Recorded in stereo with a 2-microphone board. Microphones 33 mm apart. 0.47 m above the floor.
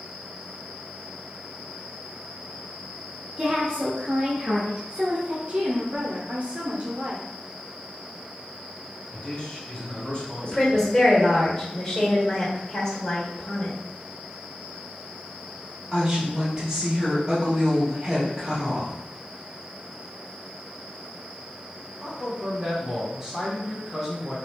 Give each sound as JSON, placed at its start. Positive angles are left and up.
{"t": 3.4, "sound": "a woman speaking", "side_deg": -25, "distance_m": 0.9}
{"t": 5.5, "sound": "a woman speaking", "side_deg": -45, "distance_m": 1.2}
{"t": 9.1, "sound": "a man speaking", "side_deg": 25, "distance_m": 2.0}
{"t": 10.4, "sound": "a woman speaking", "side_deg": 15, "distance_m": 2.0}
{"t": 15.9, "sound": "a woman speaking", "side_deg": -20, "distance_m": 1.5}
{"t": 22.0, "sound": "a man speaking", "side_deg": -10, "distance_m": 1.4}